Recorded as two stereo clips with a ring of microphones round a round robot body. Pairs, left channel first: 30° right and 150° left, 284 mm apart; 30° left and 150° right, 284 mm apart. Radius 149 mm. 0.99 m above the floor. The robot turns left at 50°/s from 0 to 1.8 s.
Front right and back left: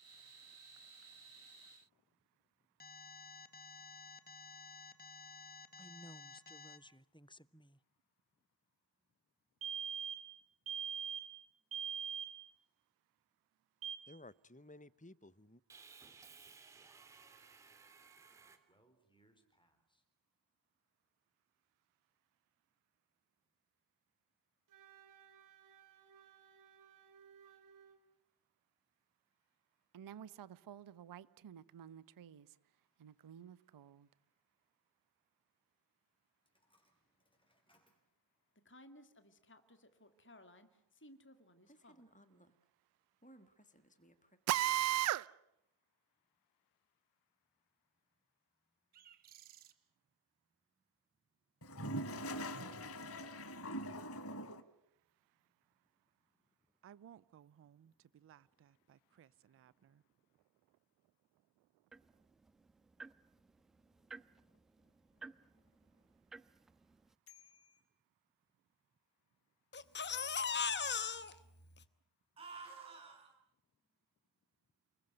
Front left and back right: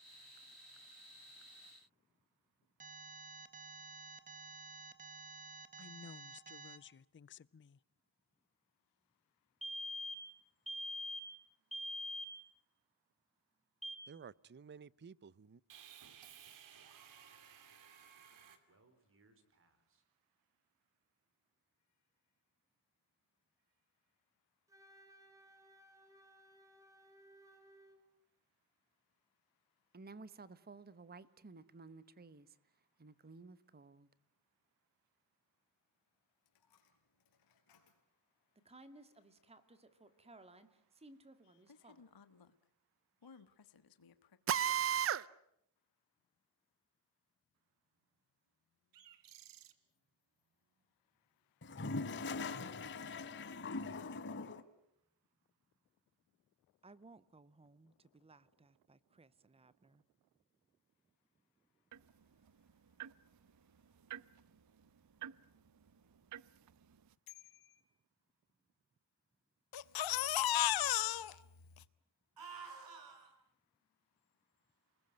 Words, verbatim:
I know Mister Rosier thinks of me. There are too many people who... Twelve years pass. And then we saw the fold of a white tunic among the trees, and a gleam of gold. The kindness of his captors at Fort Caroline seemed to have won his This father. Had an odd look, more impressive as we approached. I won't go home to be laughed at by Chris and Abner.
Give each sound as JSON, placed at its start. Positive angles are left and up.
{"t": 2.8, "sound": "an alarm", "azimuth_deg": -90, "distance_m": 1.5}
{"t": 5.8, "sound": "a woman speaking", "azimuth_deg": 35, "distance_m": 0.5}
{"t": 9.6, "sound": "a fire alarm", "azimuth_deg": 120, "distance_m": 2.5}
{"t": 14.1, "sound": "a man speaking", "azimuth_deg": -95, "distance_m": 0.5}
{"t": 15.7, "sound": "sawing", "azimuth_deg": -130, "distance_m": 2.5}
{"t": 18.7, "sound": "a man speaking", "azimuth_deg": -105, "distance_m": 4.5}
{"t": 24.7, "sound": "a flute", "azimuth_deg": 130, "distance_m": 4.0}
{"t": 29.9, "sound": "a woman speaking", "azimuth_deg": 150, "distance_m": 1.1}
{"t": 36.5, "sound": "a dropped coin", "azimuth_deg": 45, "distance_m": 3.5}
{"t": 38.5, "sound": "a woman speaking", "azimuth_deg": -80, "distance_m": 2.0}
{"t": 41.7, "sound": "a woman speaking", "azimuth_deg": 35, "distance_m": 1.4}
{"t": 44.5, "sound": "a drill", "azimuth_deg": 175, "distance_m": 0.7}
{"t": 48.9, "sound": "a bird", "azimuth_deg": -155, "distance_m": 1.6}
{"t": 51.6, "sound": "a toilet flushing", "azimuth_deg": -10, "distance_m": 1.1}
{"t": 56.8, "sound": "a woman speaking", "azimuth_deg": 150, "distance_m": 0.6}
{"t": 61.9, "sound": "ticking", "azimuth_deg": -120, "distance_m": 0.5}
{"t": 67.3, "sound": "a bicycle bell", "azimuth_deg": 15, "distance_m": 2.5}
{"t": 69.7, "sound": "a baby crying", "azimuth_deg": 25, "distance_m": 1.0}
{"t": 72.4, "sound": "a scream", "azimuth_deg": -140, "distance_m": 9.0}